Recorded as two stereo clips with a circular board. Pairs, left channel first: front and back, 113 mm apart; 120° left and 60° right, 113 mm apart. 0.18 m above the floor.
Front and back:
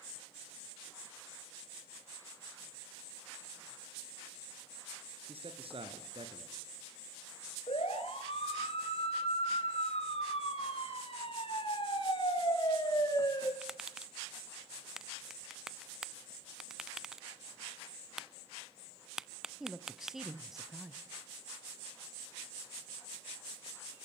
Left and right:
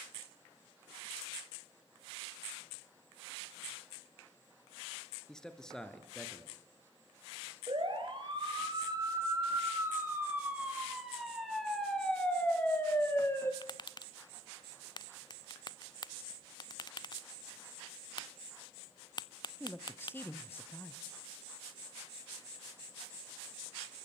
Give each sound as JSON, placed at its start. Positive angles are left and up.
{"t": 5.3, "sound": "a man speaking", "azimuth_deg": -155, "distance_m": 2.5}
{"t": 7.7, "sound": "a siren", "azimuth_deg": -25, "distance_m": 5.0}
{"t": 13.6, "sound": "tapping", "azimuth_deg": 95, "distance_m": 0.6}
{"t": 19.6, "sound": "a woman speaking", "azimuth_deg": 100, "distance_m": 1.0}